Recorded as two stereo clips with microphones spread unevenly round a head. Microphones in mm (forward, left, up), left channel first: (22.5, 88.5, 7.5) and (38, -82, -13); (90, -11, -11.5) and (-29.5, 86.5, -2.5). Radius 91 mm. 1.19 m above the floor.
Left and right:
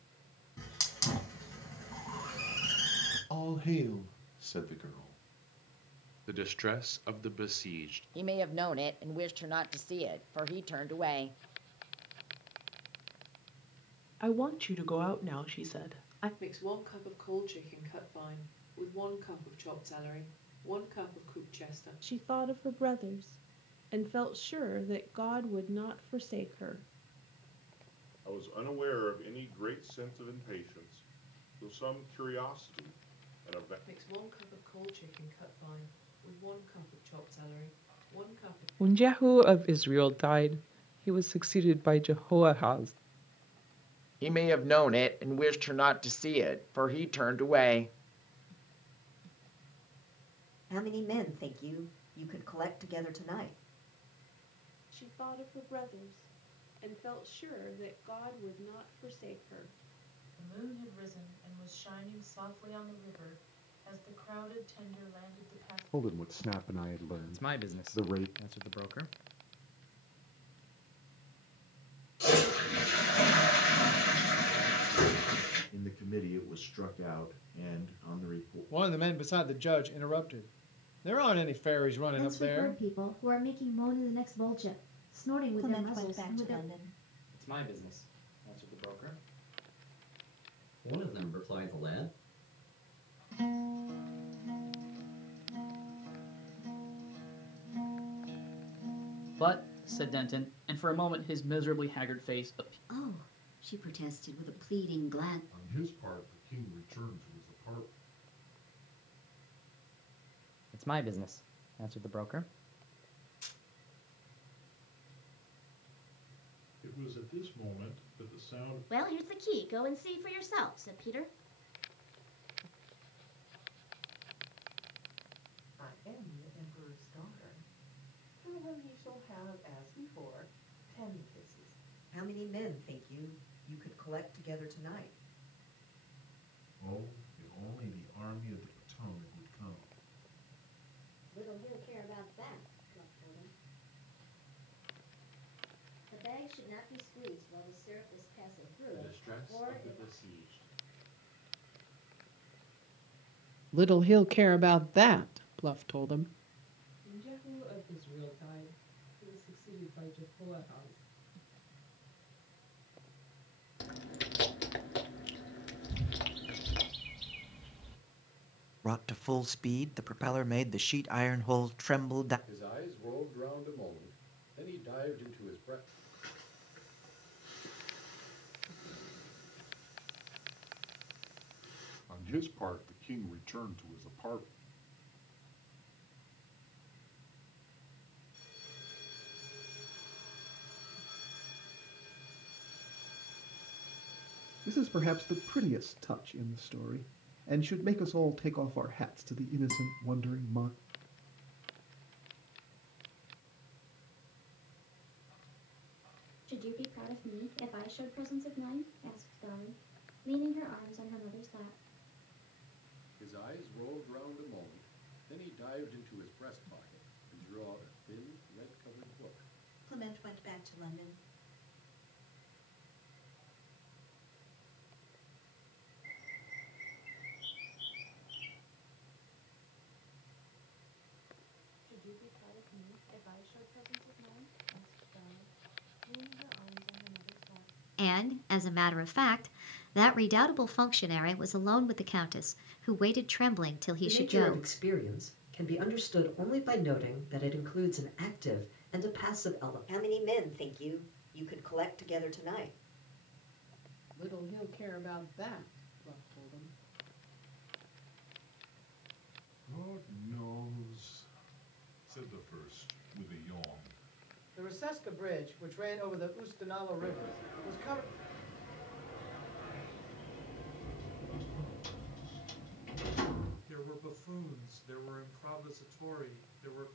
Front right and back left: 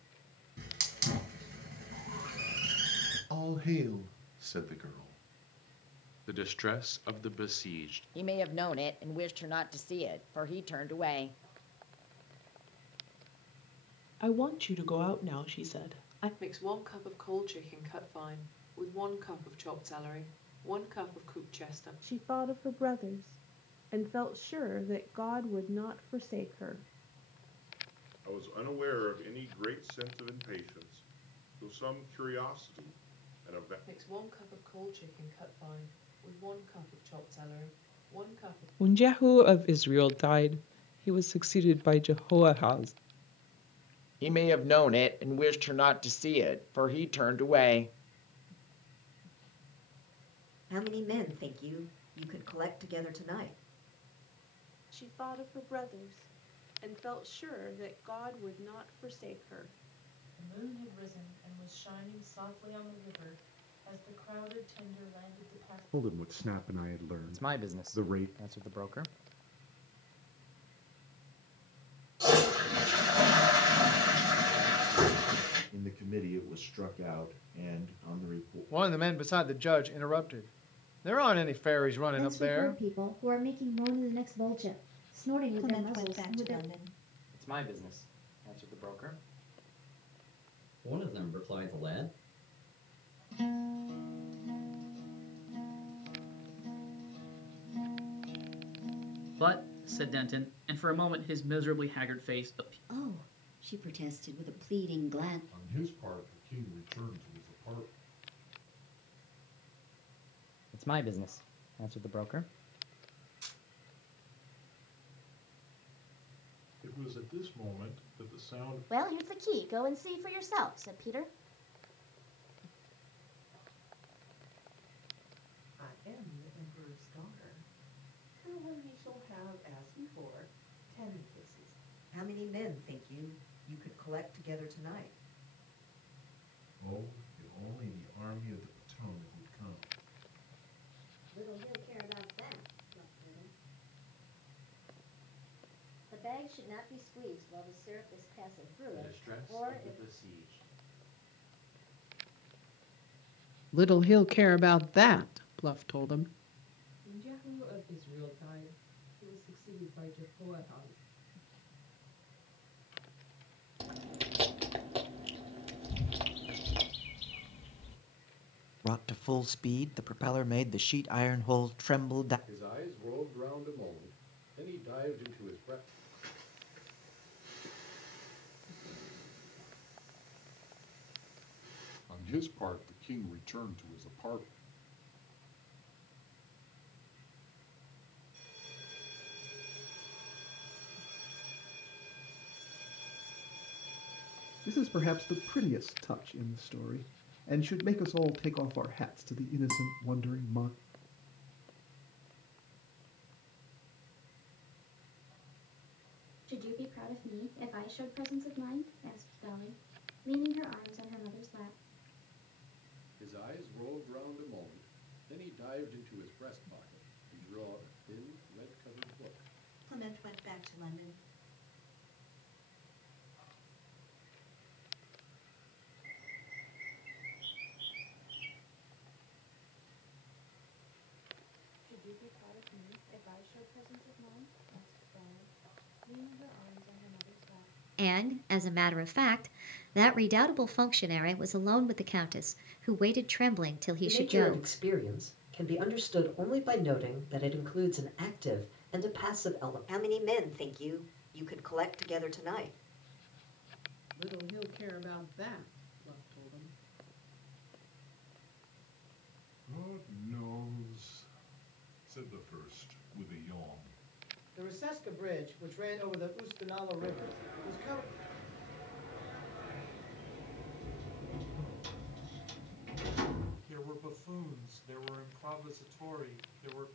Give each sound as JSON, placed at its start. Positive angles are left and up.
{"t": 0.6, "sound": "a hiss", "azimuth_deg": 165, "distance_m": 3.0}
{"t": 3.3, "sound": "a man speaking", "azimuth_deg": 155, "distance_m": 1.6}
{"t": 6.3, "sound": "a man speaking", "azimuth_deg": -50, "distance_m": 0.9}
{"t": 8.2, "sound": "a woman speaking", "azimuth_deg": -60, "distance_m": 0.6}
{"t": 14.2, "sound": "a woman speaking", "azimuth_deg": 10, "distance_m": 1.3}
{"t": 16.4, "sound": "a woman speaking", "azimuth_deg": 55, "distance_m": 4.0}
{"t": 22.0, "sound": "a woman speaking", "azimuth_deg": -140, "distance_m": 0.9}
{"t": 28.2, "sound": "a man speaking", "azimuth_deg": 160, "distance_m": 2.0}
{"t": 33.9, "sound": "a woman speaking", "azimuth_deg": 80, "distance_m": 6.0}
{"t": 38.8, "sound": "a woman speaking", "azimuth_deg": -10, "distance_m": 0.5}
{"t": 44.2, "sound": "a woman speaking", "azimuth_deg": 10, "distance_m": 0.9}
{"t": 50.7, "sound": "a woman speaking", "azimuth_deg": 170, "distance_m": 2.5}
{"t": 54.9, "sound": "a woman speaking", "azimuth_deg": 50, "distance_m": 2.5}
{"t": 60.4, "sound": "a woman speaking", "azimuth_deg": -160, "distance_m": 5.5}
{"t": 65.9, "sound": "a man speaking", "azimuth_deg": 165, "distance_m": 0.5}
{"t": 67.3, "sound": "a man speaking", "azimuth_deg": 75, "distance_m": 0.6}
{"t": 72.2, "sound": "a toilet flushing", "azimuth_deg": 80, "distance_m": 6.0}
{"t": 75.7, "sound": "a man speaking", "azimuth_deg": 120, "distance_m": 2.0}
{"t": 78.7, "sound": "a man speaking", "azimuth_deg": 45, "distance_m": 1.0}
{"t": 82.2, "sound": "a woman speaking", "azimuth_deg": 110, "distance_m": 1.5}
{"t": 85.6, "sound": "a woman speaking", "azimuth_deg": 20, "distance_m": 2.5}
{"t": 87.3, "sound": "a man speaking", "azimuth_deg": 60, "distance_m": 3.5}
{"t": 90.8, "sound": "a man speaking", "azimuth_deg": 100, "distance_m": 5.5}
{"t": 93.3, "sound": "a guitar", "azimuth_deg": -160, "distance_m": 1.4}
{"t": 99.4, "sound": "a man speaking", "azimuth_deg": 165, "distance_m": 1.2}
{"t": 102.9, "sound": "a woman speaking", "azimuth_deg": 100, "distance_m": 1.9}
{"t": 105.5, "sound": "a man speaking", "azimuth_deg": 105, "distance_m": 5.5}
{"t": 110.7, "sound": "a man speaking", "azimuth_deg": 0, "distance_m": 0.6}
{"t": 113.4, "sound": "a camera shutter", "azimuth_deg": 145, "distance_m": 7.5}
{"t": 116.8, "sound": "a man speaking", "azimuth_deg": 80, "distance_m": 4.0}
{"t": 118.9, "sound": "a woman speaking", "azimuth_deg": 70, "distance_m": 1.6}
{"t": 125.8, "sound": "a woman speaking", "azimuth_deg": 160, "distance_m": 4.5}
{"t": 132.1, "sound": "a woman speaking", "azimuth_deg": 140, "distance_m": 6.5}
{"t": 136.8, "sound": "a man speaking", "azimuth_deg": 145, "distance_m": 8.5}
{"t": 141.3, "sound": "a woman speaking", "azimuth_deg": 160, "distance_m": 3.5}
{"t": 146.1, "sound": "a woman speaking", "azimuth_deg": 65, "distance_m": 3.5}
{"t": 148.9, "sound": "a man speaking", "azimuth_deg": 155, "distance_m": 2.5}
{"t": 153.7, "sound": "a woman speaking", "azimuth_deg": -40, "distance_m": 0.5}
{"t": 157.0, "sound": "a woman speaking", "azimuth_deg": 135, "distance_m": 6.5}
{"t": 163.8, "sound": "chewing", "azimuth_deg": 95, "distance_m": 1.4}
{"t": 165.9, "sound": "a bird", "azimuth_deg": 5, "distance_m": 1.4}
{"t": 168.8, "sound": "a man speaking", "azimuth_deg": -5, "distance_m": 0.6}
{"t": 172.5, "sound": "a man speaking", "azimuth_deg": 145, "distance_m": 7.0}
{"t": 175.9, "sound": "breathing", "azimuth_deg": 130, "distance_m": 6.5}
{"t": 182.1, "sound": "a man speaking", "azimuth_deg": 15, "distance_m": 1.7}
{"t": 188.3, "sound": "a bell", "azimuth_deg": 110, "distance_m": 4.5}
{"t": 194.7, "sound": "a man speaking", "azimuth_deg": -60, "distance_m": 0.8}
{"t": 199.7, "sound": "a guitar", "azimuth_deg": 60, "distance_m": 2.5}
{"t": 206.5, "sound": "a woman speaking", "azimuth_deg": 155, "distance_m": 6.0}
{"t": 213.2, "sound": "a man speaking", "azimuth_deg": 130, "distance_m": 2.5}
{"t": 219.9, "sound": "a woman speaking", "azimuth_deg": 140, "distance_m": 5.0}
{"t": 226.0, "sound": "a bird", "azimuth_deg": 135, "distance_m": 1.9}
{"t": 231.9, "sound": "a woman speaking", "azimuth_deg": 120, "distance_m": 6.0}
{"t": 238.0, "sound": "a woman speaking", "azimuth_deg": 120, "distance_m": 0.8}
{"t": 244.0, "sound": "a man speaking", "azimuth_deg": 85, "distance_m": 5.5}
{"t": 249.9, "sound": "a woman speaking", "azimuth_deg": 50, "distance_m": 3.5}
{"t": 254.2, "sound": "a woman speaking", "azimuth_deg": 170, "distance_m": 2.5}
{"t": 259.7, "sound": "a man speaking", "azimuth_deg": 130, "distance_m": 6.5}
{"t": 264.6, "sound": "a man speaking", "azimuth_deg": -170, "distance_m": 4.5}
{"t": 267.0, "sound": "a sliding door", "azimuth_deg": 145, "distance_m": 3.5}
{"t": 273.7, "sound": "a man speaking", "azimuth_deg": 95, "distance_m": 6.5}